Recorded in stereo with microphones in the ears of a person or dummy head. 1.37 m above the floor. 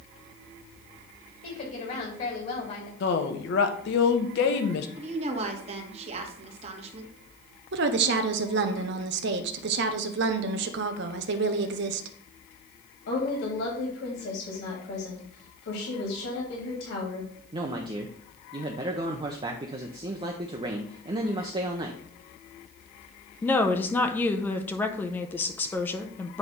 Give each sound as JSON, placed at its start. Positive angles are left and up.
{"t": 1.4, "sound": "a woman speaking", "side_deg": 50, "distance_m": 2.5}
{"t": 3.0, "sound": "a woman speaking", "side_deg": 65, "distance_m": 1.0}
{"t": 5.0, "sound": "a woman speaking", "side_deg": -40, "distance_m": 1.6}
{"t": 7.7, "sound": "a woman speaking", "side_deg": -65, "distance_m": 0.6}
{"t": 13.1, "sound": "a woman speaking", "side_deg": 80, "distance_m": 2.5}
{"t": 17.5, "sound": "a man speaking", "side_deg": -25, "distance_m": 0.6}
{"t": 23.4, "sound": "a woman speaking", "side_deg": 10, "distance_m": 0.6}